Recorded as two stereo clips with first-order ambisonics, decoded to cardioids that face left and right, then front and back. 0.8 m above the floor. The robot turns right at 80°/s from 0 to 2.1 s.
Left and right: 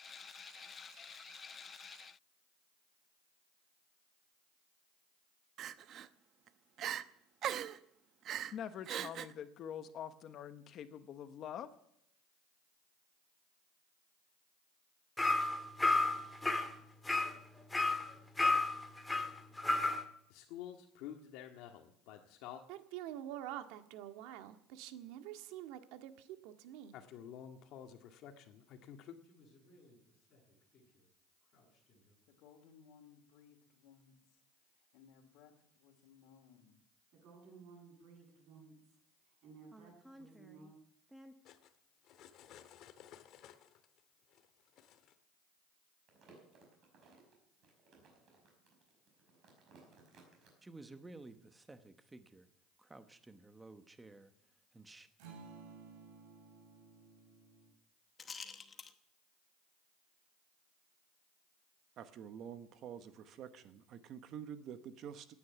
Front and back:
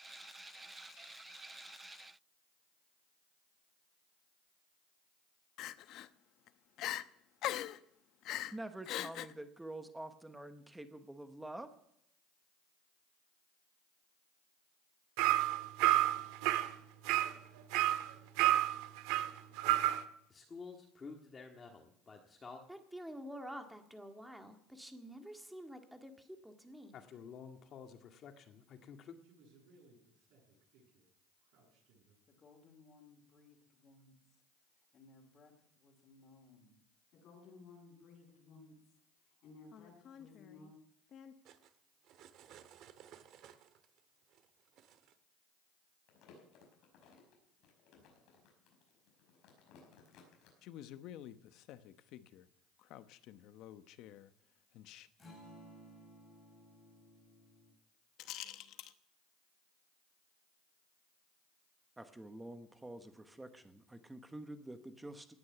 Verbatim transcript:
Never tell me that girls often are incapable of love. The schools proved their mettle by the scholar. That feeling wore off after a while, but she never seemed like other people to me. After a long pause of reflection, I conclude she was a really pathetic figure, crouched in her... The Golden One breathed once, and their breath was a moan. The Golden One breathed once, and their On breath the contrary, was a moan. Fan... She was a really pathetic figure, crouched in her low chair, and she... After a long pause of reflection, I concluded that the just...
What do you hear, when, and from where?
5.6 s crying: 40° right, 0.6 m
8.5 s a woman speaking: 100° left, 1.0 m
15.2 s hammering: 175° left, 1.3 m
20.3 s a man speaking: 75° left, 1.4 m
22.7 s a woman speaking: 95° right, 1.5 m
26.9 s a man speaking: 50° left, 1.8 m
29.2 s a man speaking: 160° left, 9 m
32.3 s a woman speaking: 65° left, 2.5 m
37.1 s a woman speaking: 50° right, 9 m
39.7 s a woman speaking: 10° right, 1.0 m
41.5 s cutlery clinking: 135° left, 1.2 m
46.1 s crumpling: 40° right, 5.5 m
50.6 s a man speaking: 10° right, 0.9 m
55.2 s a guitar: 75° right, 5.5 m
58.2 s a rattle: 20° left, 0.9 m
62.0 s a man speaking: 100° right, 1.1 m